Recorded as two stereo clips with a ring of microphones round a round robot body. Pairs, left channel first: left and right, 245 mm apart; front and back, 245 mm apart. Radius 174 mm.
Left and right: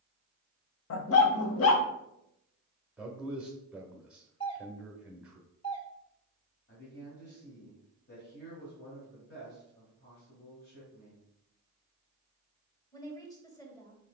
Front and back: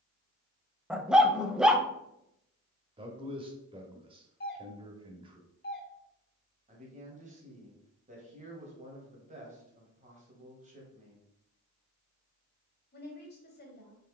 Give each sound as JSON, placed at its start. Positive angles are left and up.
{"t": 0.9, "sound": "a dog barking", "azimuth_deg": 95, "distance_m": 0.7}
{"t": 3.0, "sound": "a man speaking", "azimuth_deg": -170, "distance_m": 0.9}
{"t": 4.4, "sound": "a doorbell", "azimuth_deg": 25, "distance_m": 1.9}
{"t": 6.7, "sound": "a man speaking", "azimuth_deg": 130, "distance_m": 1.8}
{"t": 12.9, "sound": "a woman speaking", "azimuth_deg": 20, "distance_m": 1.8}